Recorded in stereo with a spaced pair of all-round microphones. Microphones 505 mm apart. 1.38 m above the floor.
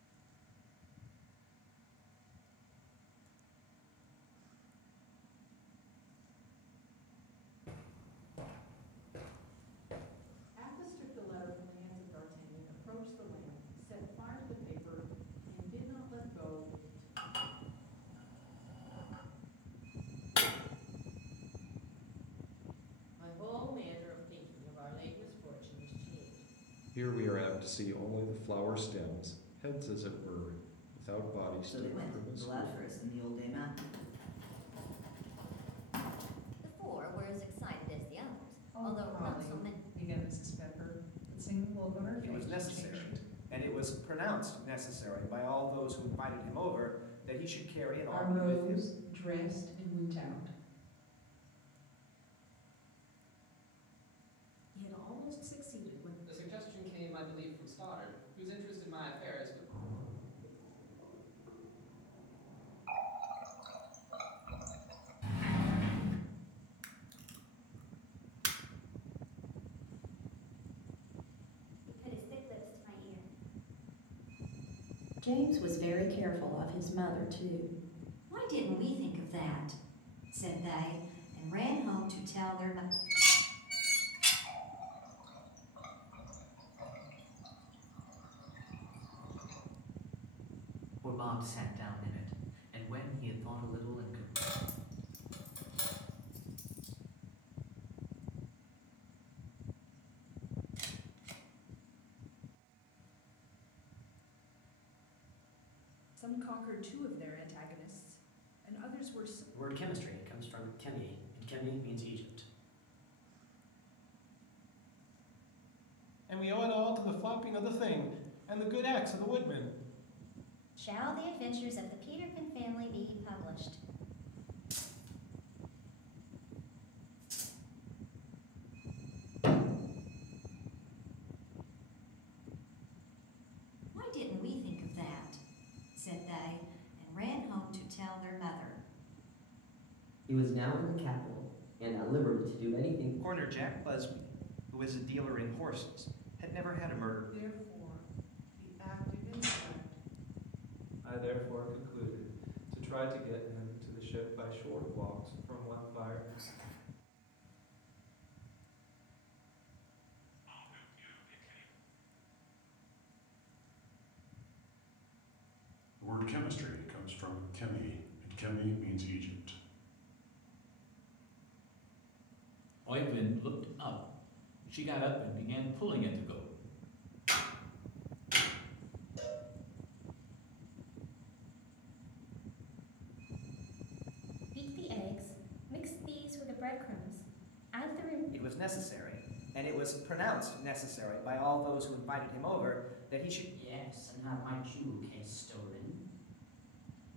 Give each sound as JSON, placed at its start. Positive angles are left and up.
{"t": 7.7, "sound": "footsteps", "side_deg": 0, "distance_m": 1.5}
{"t": 10.6, "sound": "a woman speaking", "side_deg": -55, "distance_m": 2.0}
{"t": 17.2, "sound": "dishes clattering", "side_deg": 60, "distance_m": 0.9}
{"t": 20.4, "sound": "breaking glass", "side_deg": 55, "distance_m": 0.7}
{"t": 23.2, "sound": "a woman speaking", "side_deg": -5, "distance_m": 1.7}
{"t": 26.9, "sound": "a man speaking", "side_deg": 20, "distance_m": 0.6}
{"t": 31.7, "sound": "a man speaking", "side_deg": 65, "distance_m": 1.1}
{"t": 33.8, "sound": "writing", "side_deg": 55, "distance_m": 1.1}
{"t": 36.6, "sound": "a woman speaking", "side_deg": 75, "distance_m": 0.8}
{"t": 38.7, "sound": "a woman speaking", "side_deg": 65, "distance_m": 1.2}
{"t": 42.2, "sound": "a man speaking", "side_deg": 55, "distance_m": 0.7}
{"t": 48.1, "sound": "a woman speaking", "side_deg": -55, "distance_m": 1.5}
{"t": 54.8, "sound": "a woman speaking", "side_deg": 35, "distance_m": 0.8}
{"t": 56.3, "sound": "a man speaking", "side_deg": -65, "distance_m": 1.6}
{"t": 59.7, "sound": "a splash", "side_deg": -35, "distance_m": 2.5}
{"t": 62.9, "sound": "a running tap", "side_deg": -20, "distance_m": 0.5}
{"t": 65.2, "sound": "a sliding door", "side_deg": 35, "distance_m": 1.4}
{"t": 66.8, "sound": "a camera shutter", "side_deg": -30, "distance_m": 0.5}
{"t": 71.9, "sound": "a woman speaking", "side_deg": -55, "distance_m": 2.0}
{"t": 75.2, "sound": "a woman speaking", "side_deg": 45, "distance_m": 0.8}
{"t": 78.3, "sound": "a woman speaking", "side_deg": -40, "distance_m": 1.5}
{"t": 82.9, "sound": "dishes clattering", "side_deg": 0, "distance_m": 0.7}
{"t": 84.4, "sound": "a running tap", "side_deg": 40, "distance_m": 0.9}
{"t": 91.0, "sound": "a man speaking", "side_deg": -40, "distance_m": 1.9}
{"t": 94.3, "sound": "a dropped coin", "side_deg": 40, "distance_m": 1.0}
{"t": 100.8, "sound": "a camera shutter", "side_deg": -70, "distance_m": 0.7}
{"t": 106.2, "sound": "a woman speaking", "side_deg": 75, "distance_m": 0.8}
{"t": 109.5, "sound": "a man speaking", "side_deg": 60, "distance_m": 1.1}
{"t": 116.3, "sound": "a man speaking", "side_deg": 55, "distance_m": 0.7}
{"t": 120.8, "sound": "a woman speaking", "side_deg": 70, "distance_m": 0.9}
{"t": 124.7, "sound": "crumpling", "side_deg": -25, "distance_m": 0.7}
{"t": 129.4, "sound": "a thud", "side_deg": 30, "distance_m": 1.6}
{"t": 133.9, "sound": "a woman speaking", "side_deg": 40, "distance_m": 0.8}
{"t": 140.3, "sound": "a man speaking", "side_deg": -10, "distance_m": 1.7}
{"t": 143.2, "sound": "a man speaking", "side_deg": -55, "distance_m": 0.6}
{"t": 147.3, "sound": "a woman speaking", "side_deg": 60, "distance_m": 1.7}
{"t": 149.3, "sound": "tearing paper", "side_deg": 75, "distance_m": 1.4}
{"t": 151.0, "sound": "a man speaking", "side_deg": -65, "distance_m": 1.9}
{"t": 156.3, "sound": "whispering", "side_deg": -10, "distance_m": 1.1}
{"t": 160.5, "sound": "whispering", "side_deg": 15, "distance_m": 0.7}
{"t": 166.0, "sound": "a man speaking", "side_deg": 75, "distance_m": 1.2}
{"t": 172.9, "sound": "a man speaking", "side_deg": 45, "distance_m": 0.8}
{"t": 177.3, "sound": "a camera shutter", "side_deg": -15, "distance_m": 1.0}
{"t": 179.2, "sound": "a cowbell", "side_deg": -10, "distance_m": 1.1}
{"t": 184.6, "sound": "a woman speaking", "side_deg": 20, "distance_m": 0.8}
{"t": 188.3, "sound": "a man speaking", "side_deg": 60, "distance_m": 0.7}
{"t": 193.5, "sound": "a woman speaking", "side_deg": -45, "distance_m": 2.0}